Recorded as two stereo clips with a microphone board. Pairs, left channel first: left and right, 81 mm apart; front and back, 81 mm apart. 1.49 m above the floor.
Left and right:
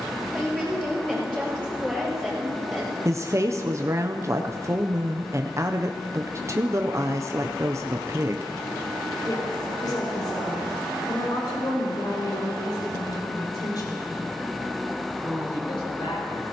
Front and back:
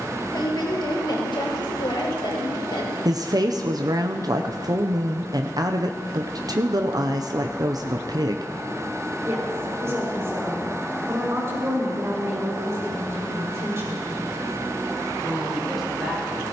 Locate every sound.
0.3 s a woman speaking: 10° left, 4.5 m
3.0 s a woman speaking: 140° right, 0.5 m
9.2 s a woman speaking: 125° left, 5.5 m
15.2 s a man speaking: 90° left, 5.5 m